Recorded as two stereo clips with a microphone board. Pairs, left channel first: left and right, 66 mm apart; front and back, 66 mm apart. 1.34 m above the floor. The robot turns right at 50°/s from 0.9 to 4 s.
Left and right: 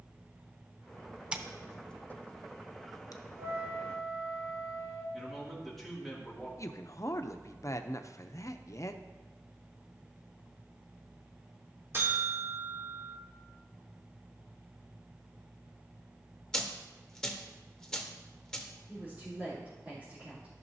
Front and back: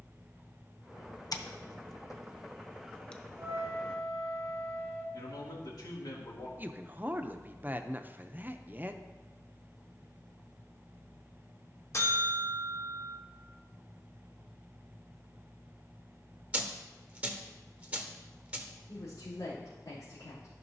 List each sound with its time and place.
1.3 s scissors: 20° right, 0.7 m; by 3.2 s 75° left, 0.7 m
3.4 s a flute: 135° right, 2.5 m; by 5.0 s 105° right, 2.5 m
5.1 s a man speaking: straight ahead, 2.5 m
6.6 s a man speaking: 120° left, 0.5 m
11.9 s a buzzer: 40° right, 2.5 m
16.5 s a dropped coin: 155° left, 1.0 m
18.9 s a woman speaking: 25° right, 3 m